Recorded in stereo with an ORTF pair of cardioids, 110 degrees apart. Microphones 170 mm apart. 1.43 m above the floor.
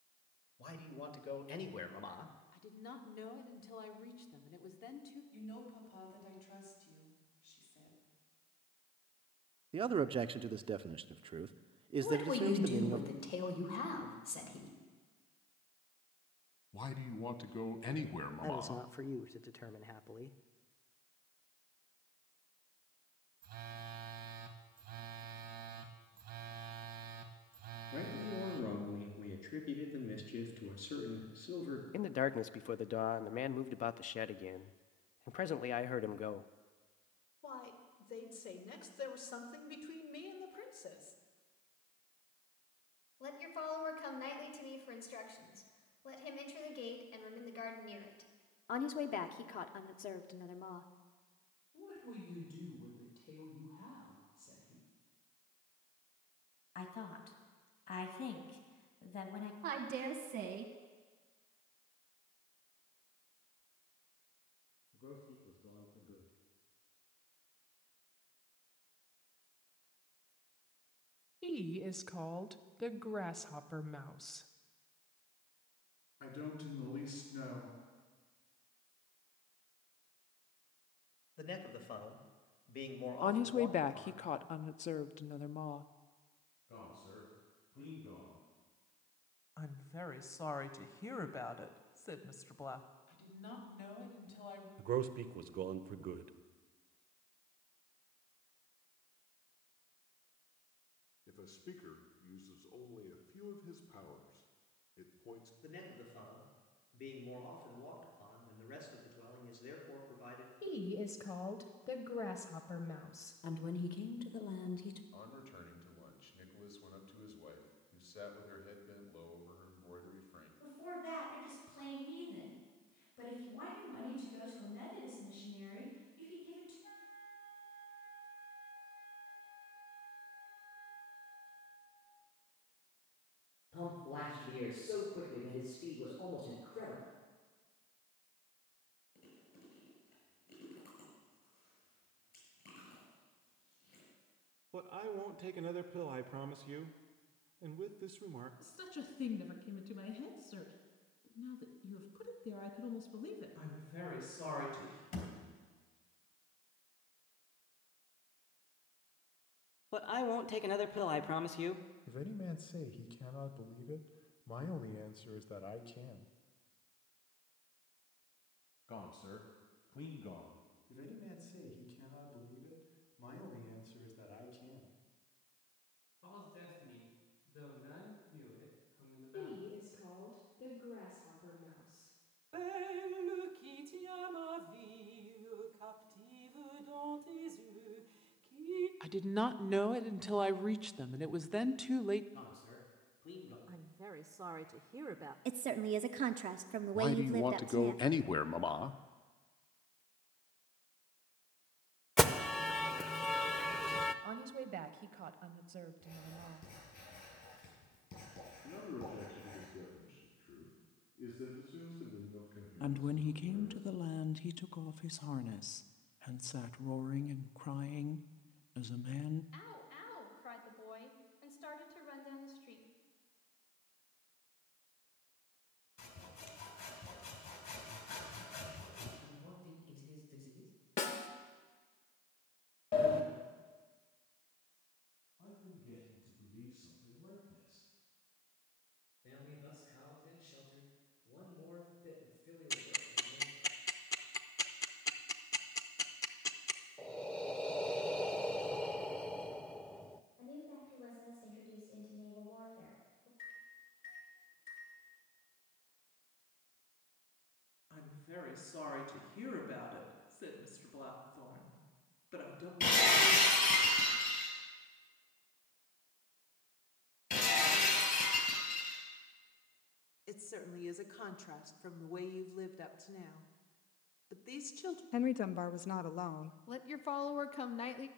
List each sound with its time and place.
0.6 s a man speaking: 65° left, 2 m; by 2.4 s 50° left, 1.3 m
2.5 s a woman speaking: 65° left, 1.4 m
5.3 s a woman speaking: 70° left, 3.5 m
9.7 s a man speaking: 35° right, 0.5 m
12.0 s a woman speaking: 70° left, 2.5 m
16.7 s a man speaking: 30° left, 1.2 m
18.4 s a man speaking: 15° left, 0.6 m
23.4 s a phone buzzing: 70° right, 1.2 m
27.9 s a man speaking: 60° left, 3.5 m
31.9 s a man speaking: 50° left, 0.5 m
37.4 s a woman speaking: 65° left, 1.9 m
43.2 s a woman speaking: 65° left, 2.5 m
48.7 s a woman speaking: 55° left, 1.0 m
51.7 s a woman speaking: 60° left, 5 m
56.8 s a woman speaking: 60° left, 2.5 m
59.6 s a woman speaking: 65° right, 1.1 m
64.9 s a man speaking: 55° left, 2.5 m
71.4 s a woman speaking: straight ahead, 0.8 m
76.2 s a man speaking: 65° left, 4.5 m
81.4 s a man speaking: 55° left, 1.8 m
83.2 s a woman speaking: 45° left, 0.6 m
86.7 s a man speaking: 70° left, 6.5 m
89.6 s a woman speaking: 20° left, 0.9 m
93.1 s a woman speaking: 65° left, 3 m
94.8 s a man speaking: 60° right, 0.9 m
101.3 s a man speaking: 60° left, 1.4 m
105.6 s a man speaking: 65° left, 4.5 m
110.6 s a woman speaking: 40° left, 1.2 m
113.4 s a woman speaking: 60° left, 1.8 m
115.1 s a man speaking: 65° left, 2.5 m
120.6 s a woman speaking: 70° left, 7.5 m
126.8 s a flute: 70° left, 2.5 m
133.7 s a man speaking: 65° left, 4.5 m
139.2 s chewing: 70° left, 7 m
144.7 s a man speaking: 55° right, 0.7 m
148.6 s a woman speaking: 55° left, 2.5 m
153.6 s a woman speaking: 70° left, 6.5 m
155.1 s a thud: 65° left, 3 m
159.9 s a man speaking: 45° left, 0.9 m
162.1 s a man speaking: 30° left, 1.0 m
168.9 s a man speaking: 50° left, 1.6 m
170.9 s a man speaking: 65° left, 3 m
176.2 s a man speaking: 70° left, 7 m
179.3 s a woman speaking: 60° left, 4 m
182.5 s dripping: 40° right, 0.7 m
189.0 s a woman speaking: 5° right, 0.6 m
192.3 s a man speaking: 65° left, 3 m
193.7 s a woman speaking: 20° right, 0.6 m
195.4 s a woman speaking: 50° right, 0.5 m
196.9 s a man speaking: 25° left, 0.6 m
202.2 s an alarm: straight ahead, 0.7 m
204.2 s a woman speaking: 60° right, 1.0 m
206.0 s writing: 65° left, 7 m
208.6 s a man speaking: 60° left, 3.5 m
212.8 s a woman speaking: 50° left, 0.6 m
219.5 s a woman speaking: 65° left, 2.5 m
226.0 s sawing: 65° left, 3 m
229.2 s a man speaking: 65° left, 5.5 m
231.0 s a snare drum: 50° left, 1.2 m
232.9 s a sliding door: 60° left, 2 m
235.4 s a man speaking: 70° left, 5 m
239.2 s a man speaking: 65° left, 4.5 m
242.7 s ticking: 20° left, 0.7 m
247.0 s breathing: 5° left, 0.7 m
250.4 s a woman speaking: 65° left, 6.5 m
253.4 s a microwave: 60° left, 3.5 m
257.9 s a woman speaking: 65° left, 4 m
262.8 s breaking glass: 65° left, 5 m
267.3 s breaking glass: 60° left, 3.5 m
270.3 s a woman speaking: 60° left, 1.3 m
275.1 s a woman speaking: 55° left, 0.5 m
276.7 s a woman speaking: 40° left, 0.6 m